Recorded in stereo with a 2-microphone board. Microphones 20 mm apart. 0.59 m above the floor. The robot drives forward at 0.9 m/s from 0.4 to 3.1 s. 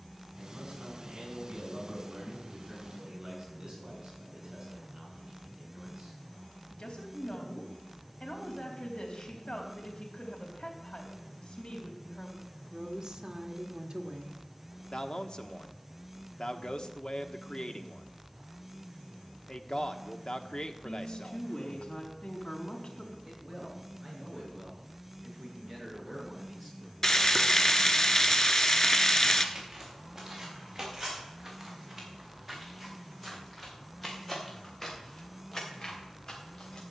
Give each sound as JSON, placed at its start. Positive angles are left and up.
{"t": 0.4, "sound": "a man speaking", "side_deg": -55, "distance_m": 5.5}
{"t": 6.7, "sound": "a woman speaking", "side_deg": 65, "distance_m": 3.5}
{"t": 12.7, "sound": "a woman speaking", "side_deg": -40, "distance_m": 1.6}
{"t": 14.9, "sound": "a man speaking", "side_deg": 45, "distance_m": 1.1}
{"t": 20.8, "sound": "a woman speaking", "side_deg": 65, "distance_m": 3.5}
{"t": 23.2, "sound": "a man speaking", "side_deg": -10, "distance_m": 7.0}
{"t": 27.0, "sound": "frying", "side_deg": 35, "distance_m": 1.2}
{"t": 29.6, "sound": "footsteps", "side_deg": -25, "distance_m": 6.5}